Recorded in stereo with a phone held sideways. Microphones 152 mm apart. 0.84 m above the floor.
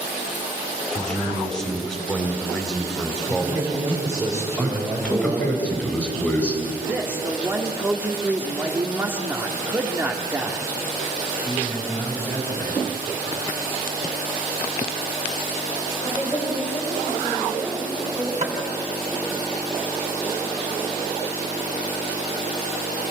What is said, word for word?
Engineer Wilson explained the reason for installing it. I took a fancy to this place. This, the one potent reason why you must not, could not die. He is not dead.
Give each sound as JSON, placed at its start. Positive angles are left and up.
{"t": 0.9, "sound": "a man speaking", "side_deg": 5, "distance_m": 3.0}
{"t": 3.3, "sound": "a man speaking", "side_deg": -20, "distance_m": 4.0}
{"t": 4.6, "sound": "a man speaking", "side_deg": 10, "distance_m": 3.5}
{"t": 6.8, "sound": "a woman speaking", "side_deg": -15, "distance_m": 1.5}
{"t": 11.4, "sound": "a man speaking", "side_deg": 15, "distance_m": 4.5}
{"t": 16.0, "sound": "a woman speaking", "side_deg": 10, "distance_m": 3.5}
{"t": 18.4, "sound": "tapping", "side_deg": -45, "distance_m": 3.5}